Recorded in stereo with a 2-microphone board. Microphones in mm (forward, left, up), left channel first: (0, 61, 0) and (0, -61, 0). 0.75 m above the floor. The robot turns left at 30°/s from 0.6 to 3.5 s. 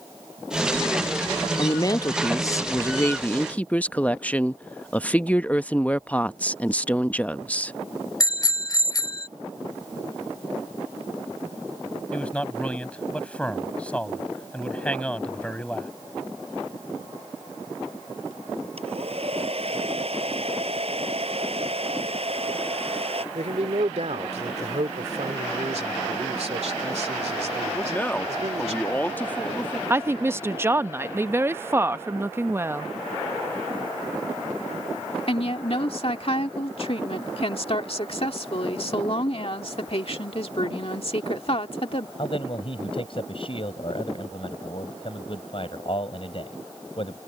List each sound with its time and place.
1.6 s a woman speaking: 80° left; by 7.7 s 20° left
8.2 s a bicycle bell: 35° left (ahead or behind)
12.1 s a man speaking: 10° left (ahead or behind)
18.8 s a hair dryer: 55° right (ahead or behind)
23.4 s a man speaking: 60° right (ahead or behind)
27.7 s a man speaking: 15° left (ahead or behind)
29.9 s a woman speaking: 20° right (ahead or behind)
35.3 s a woman speaking: 50° left (ahead or behind)
42.2 s a man speaking: 50° left (ahead or behind)